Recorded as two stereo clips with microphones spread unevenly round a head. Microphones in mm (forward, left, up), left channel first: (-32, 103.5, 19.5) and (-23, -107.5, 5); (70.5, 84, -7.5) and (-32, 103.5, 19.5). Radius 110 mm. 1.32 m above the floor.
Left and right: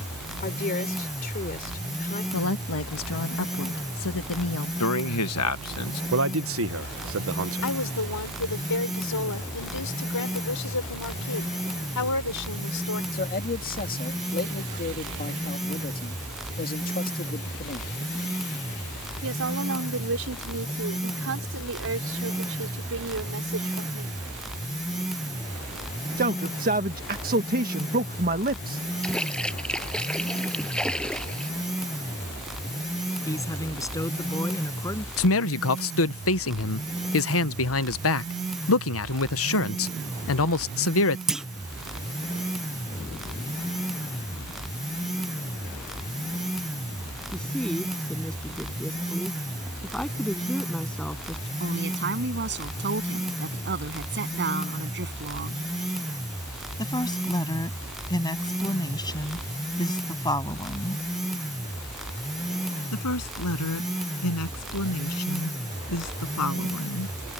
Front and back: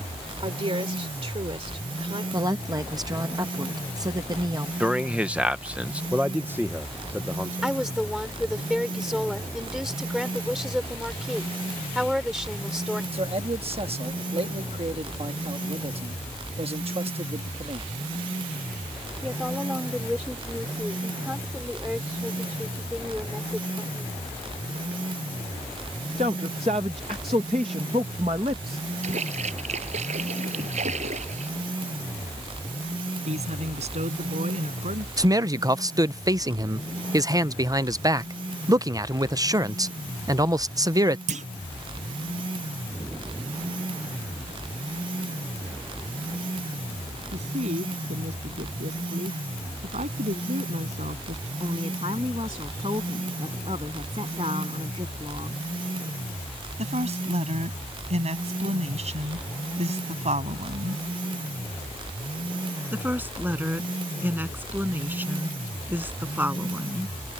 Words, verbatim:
Our dearest, truest. The left leg was drawn upward, so that the knee opened. During his absence... Well, I did see her, said the hunter. I was the one who the fairy Gizola induced to grant the wishes of the Marquis. However, the shame was stored. Sir Edward Cecil, lately created Viscount Wimbledon, was entrusted with the command. He has all along been wishing to meet you and constantly urged Hermitage to bring you a message from him. A shout of savage exultation broke from my lips. These having bestowed the boy in accordance... Smerdyakov stood facing him, his hands behind his back, looking at him with assurance and almost severity. You see, said Mister Gibbs wistfully, if I could exert myself with only a timely rustle told him that the other had sat down on a drift log. The first letter in explanation is the following. The first letter in explanation is the following.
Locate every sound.
0.4 s a woman speaking: 140° left
2.3 s a woman speaking: 115° left
4.8 s a man speaking: 85° left
6.1 s a man speaking: 105° right
7.6 s a woman speaking: 90° left
13.1 s a man speaking: 140° left
19.2 s a woman speaking: 110° right
26.2 s a man speaking: 135° right
29.0 s a splash: straight behind
33.2 s a man speaking: 170° left
35.2 s a man speaking: 115° left
41.3 s a clunk: 170° right
47.3 s a woman speaking: straight behind
51.6 s a woman speaking: 125° right
56.8 s a woman speaking: 165° left
62.9 s a woman speaking: 100° left